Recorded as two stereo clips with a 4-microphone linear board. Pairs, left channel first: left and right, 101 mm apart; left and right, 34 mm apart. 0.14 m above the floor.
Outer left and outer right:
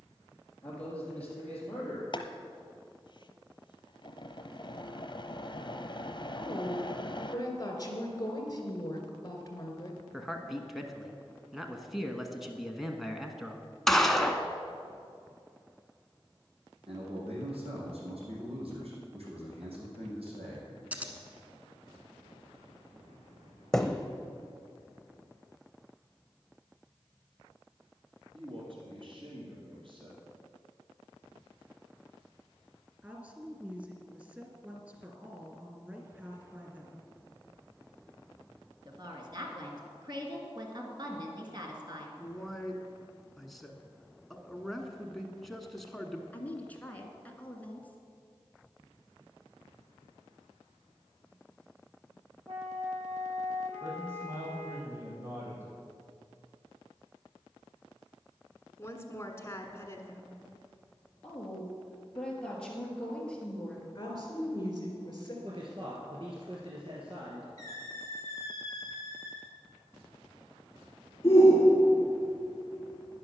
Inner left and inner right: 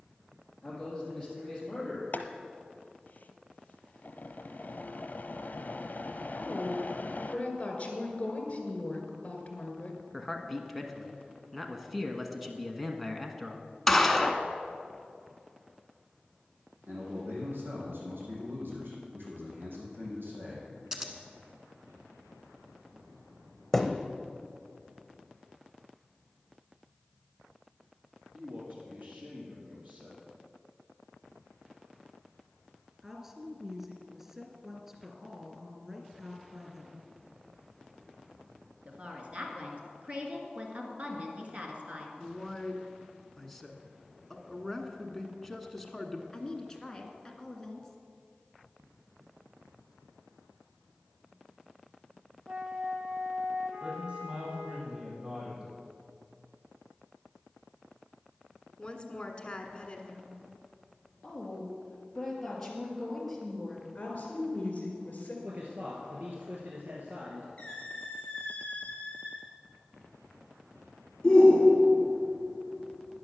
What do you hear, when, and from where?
0.6 s a man speaking: 15° left (ahead or behind), 4.5 m
2.1 s boiling: 50° left (ahead or behind), 0.9 m
6.3 s a woman speaking: 40° left (ahead or behind), 2 m
10.1 s a man speaking: centre (ahead or behind), 1.1 m
13.9 s a gunshot: 5° left (ahead or behind), 0.8 m
16.9 s a man speaking: 75° right (ahead or behind), 5 m
20.9 s scissors: 15° right (ahead or behind), 1.2 m
23.7 s a thud: 5° left (ahead or behind), 1.0 m
28.3 s a man speaking: 60° right (ahead or behind), 5 m
33.0 s a woman speaking: 15° right (ahead or behind), 2.5 m
38.9 s a woman speaking: 45° right (ahead or behind), 2 m
42.2 s a man speaking: centre (ahead or behind), 1.1 m
46.3 s a woman speaking: 15° left (ahead or behind), 1.5 m
52.5 s a flute: 70° right (ahead or behind), 2.5 m
53.8 s a man speaking: 25° right (ahead or behind), 5 m
58.8 s a woman speaking: 25° left (ahead or behind), 1.3 m
61.2 s a woman speaking: 10° left (ahead or behind), 3 m
64.0 s a woman speaking: 35° left (ahead or behind), 2.5 m
65.4 s a man speaking: 60° right (ahead or behind), 2 m
67.6 s a squeak: 35° left (ahead or behind), 3 m
71.2 s a shout: 25° left (ahead or behind), 1.7 m